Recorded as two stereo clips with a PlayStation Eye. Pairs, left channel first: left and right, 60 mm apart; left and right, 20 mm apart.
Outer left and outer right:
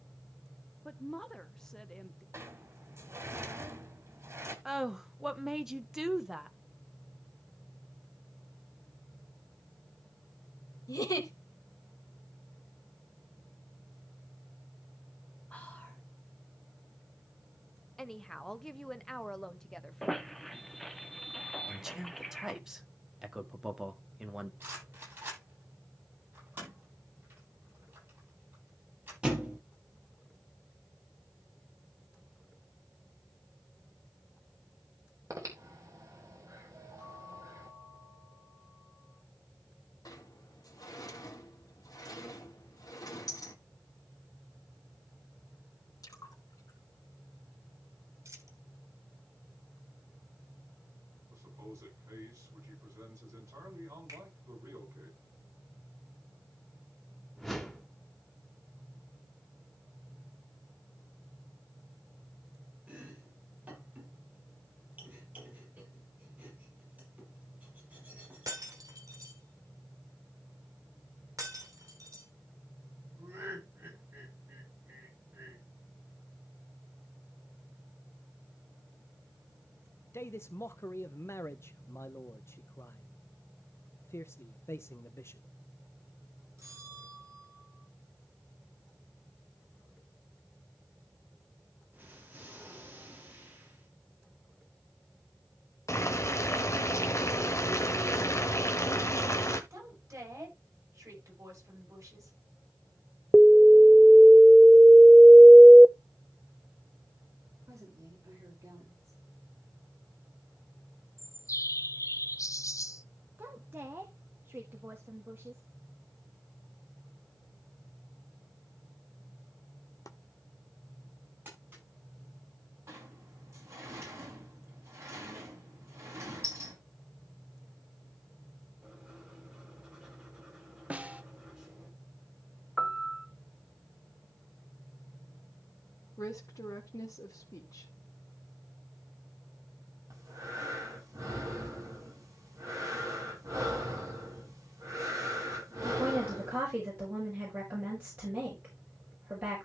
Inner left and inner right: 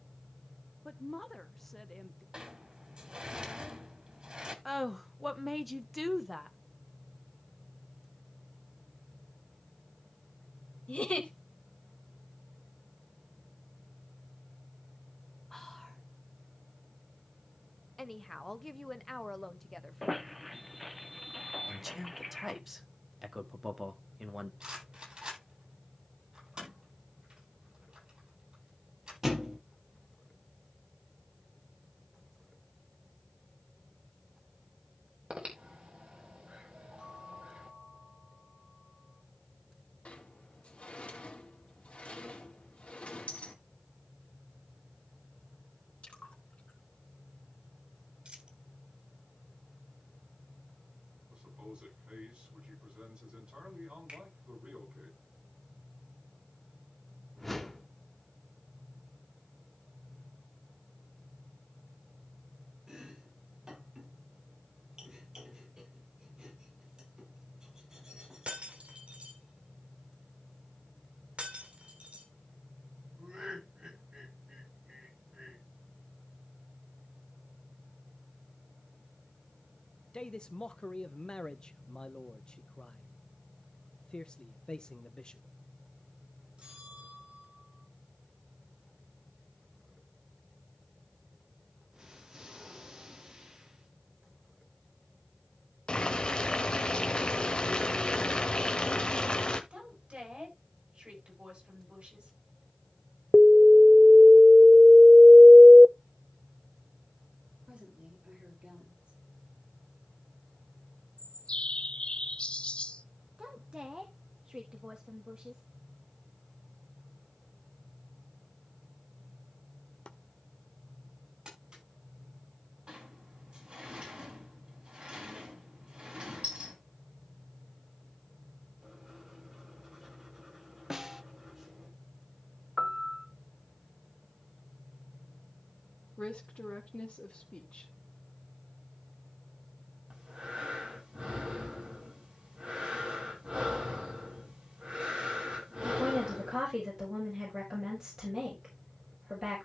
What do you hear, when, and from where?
0.8 s a woman speaking: 10° left (ahead or behind), 0.8 m
2.3 s a sliding door: 45° right (ahead or behind), 1.8 m
4.7 s a woman speaking: 10° right (ahead or behind), 1.0 m
10.9 s a giggle: 80° left, 2.5 m
15.5 s whispering: 20° left (ahead or behind), 1.9 m
18.0 s a woman speaking: 10° left (ahead or behind), 0.8 m
20.0 s a squeak: 5° left (ahead or behind), 1.1 m
21.7 s a man speaking: 10° right (ahead or behind), 1.7 m
24.6 s a rattle: 35° right (ahead or behind), 9 m
29.2 s a thud: 20° right (ahead or behind), 3.5 m
35.3 s breathing: 55° right (ahead or behind), 3.5 m
36.7 s a chime: 45° right (ahead or behind), 7 m
40.0 s a sliding door: 80° left, 2.5 m
46.0 s a splash: 75° left (ahead or behind), 3 m
48.2 s a dropped coin: 55° right (ahead or behind), 1.7 m
51.3 s a man speaking: 55° right (ahead or behind), 8 m
54.1 s a finger snap: 65° right (ahead or behind), 4 m
57.4 s a whoosh: 5° left (ahead or behind), 1.8 m
62.9 s chopping: 25° right (ahead or behind), 6 m
68.5 s breaking glass: 65° right (ahead or behind), 3 m
73.2 s laughter: 35° right (ahead or behind), 7 m
80.1 s a man speaking: 45° left (ahead or behind), 0.6 m
86.6 s a bell: 50° right (ahead or behind), 5.5 m
91.9 s an explosion: 30° right (ahead or behind), 2.5 m
95.9 s boiling: 50° left (ahead or behind), 1.6 m
99.7 s a woman speaking: 55° right (ahead or behind), 8 m
103.3 s an alarm: 10° right (ahead or behind), 0.5 m
107.7 s a woman speaking: 55° right (ahead or behind), 5 m
111.2 s a bird: 55° left (ahead or behind), 0.6 m
113.4 s a woman speaking: 40° right (ahead or behind), 1.5 m
120.0 s chopping: 60° left (ahead or behind), 1.0 m
121.5 s crumpling: 35° right (ahead or behind), 9 m
122.9 s a sliding door: 50° right (ahead or behind), 5.5 m
128.8 s writing: 15° right (ahead or behind), 4 m
130.9 s a snare drum: 25° right (ahead or behind), 0.8 m
132.8 s a piano: 10° left (ahead or behind), 0.8 m
136.2 s a woman speaking: 75° left (ahead or behind), 2.5 m
140.1 s breathing: 55° right (ahead or behind), 5.5 m
145.8 s a woman speaking: 35° right (ahead or behind), 5.5 m